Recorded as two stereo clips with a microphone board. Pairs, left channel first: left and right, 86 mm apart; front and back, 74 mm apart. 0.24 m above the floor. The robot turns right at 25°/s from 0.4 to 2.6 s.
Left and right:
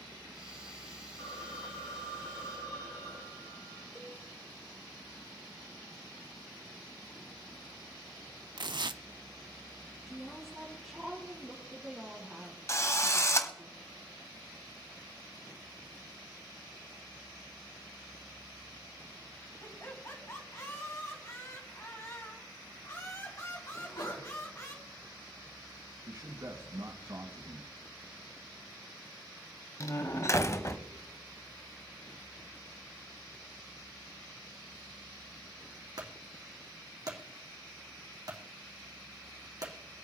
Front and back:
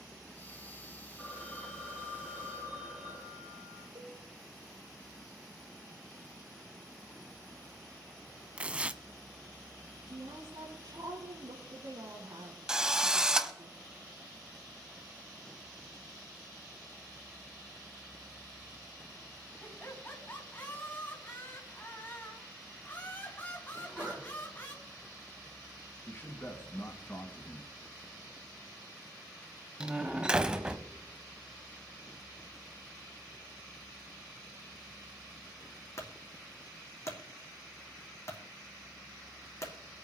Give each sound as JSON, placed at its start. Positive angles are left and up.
{"t": 1.2, "sound": "a phone ringing", "azimuth_deg": 85, "distance_m": 4.5}
{"t": 4.0, "sound": "a cowbell", "azimuth_deg": 175, "distance_m": 2.5}
{"t": 8.6, "sound": "tearing paper", "azimuth_deg": -105, "distance_m": 0.5}
{"t": 10.1, "sound": "a woman speaking", "azimuth_deg": 180, "distance_m": 3.5}
{"t": 12.7, "sound": "a drill", "azimuth_deg": 105, "distance_m": 1.1}
{"t": 19.6, "sound": "laughter", "azimuth_deg": 50, "distance_m": 2.5}
{"t": 23.8, "sound": "a sneeze", "azimuth_deg": 110, "distance_m": 6.0}
{"t": 26.1, "sound": "a man speaking", "azimuth_deg": -55, "distance_m": 2.5}
{"t": 29.8, "sound": "a door slam", "azimuth_deg": 110, "distance_m": 0.9}
{"t": 36.0, "sound": "a clunk", "azimuth_deg": -50, "distance_m": 3.0}